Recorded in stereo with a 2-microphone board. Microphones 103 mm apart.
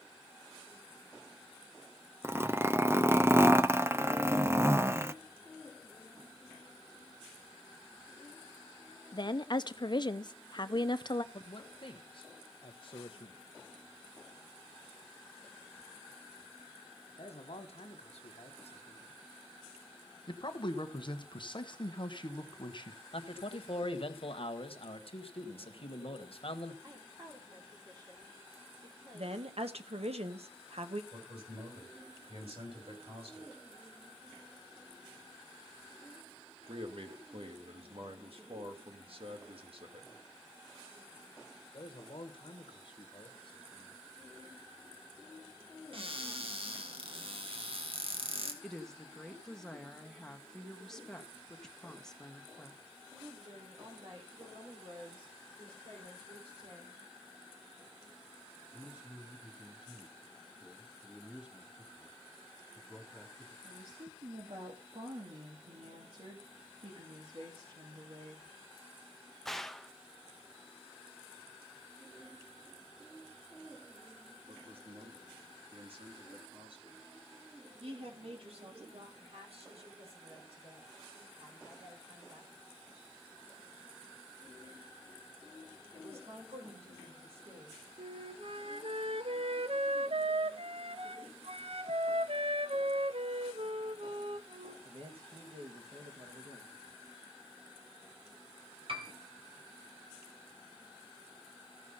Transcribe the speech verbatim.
Then, as to provisions, have we enough to last? But what things? Absolutely. That is a long time ago, sweetheart. It probably represents precisely how she looked when she... After twenty-four eventful hours, our two students of human motives found them... Then, as to provisions, have we... What was the motive? The incentive that caused it? We have made it plain that his mind was far from the sad business ahead. That is a long time ago, sweetheart. It is the great desire I have for your respect which prompts my request. Good journey all night for only roads whose fragrance reached him. This music is intended for the amusement of the broadcast. I was thinking about farming, he answered, keeping his face turned away. What was the motive? The incentive that caused it? Ye have made yourselves a doctor. Perhaps she's your listener today. I'm glad that I found out. It was time for him to leave the stage. Advance three days and turn the bottle again.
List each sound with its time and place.
2.2 s a zipper: 25° right (ahead or behind), 0.6 m
9.1 s a woman speaking: 45° left (ahead or behind), 0.6 m
11.3 s a man speaking: 50° left (ahead or behind), 0.8 m
17.2 s a man speaking: 75° left (ahead or behind), 1.6 m
20.3 s a man speaking: 50° left (ahead or behind), 1.3 m
23.1 s a man speaking: 65° left (ahead or behind), 1.3 m
26.8 s a woman speaking: 45° right (ahead or behind), 3.5 m
29.1 s a woman speaking: 75° right (ahead or behind), 1.2 m
31.1 s a man speaking: 65° right (ahead or behind), 6.5 m
36.7 s a man speaking: 60° right (ahead or behind), 1.8 m
41.7 s a man speaking: 50° left (ahead or behind), 1.3 m
45.9 s a cupboard door: 60° right (ahead or behind), 1.6 m
48.6 s a woman speaking: 5° left (ahead or behind), 1.3 m
53.1 s a woman speaking: 70° right (ahead or behind), 3.5 m
58.7 s a man speaking: 10° right (ahead or behind), 3.5 m
63.6 s a woman speaking: 70° right (ahead or behind), 2.5 m
69.5 s a gunshot: centre (ahead or behind), 0.5 m
74.5 s a man speaking: 65° right (ahead or behind), 3 m
77.8 s a woman speaking: 70° right (ahead or behind), 3.5 m
79.2 s a woman speaking: 70° right (ahead or behind), 5.5 m
85.9 s a woman speaking: 85° right, 6.5 m
88.0 s a flute: 70° right (ahead or behind), 0.6 m
94.8 s a man speaking: 70° right (ahead or behind), 1.8 m
98.9 s a piano: 60° right (ahead or behind), 2.5 m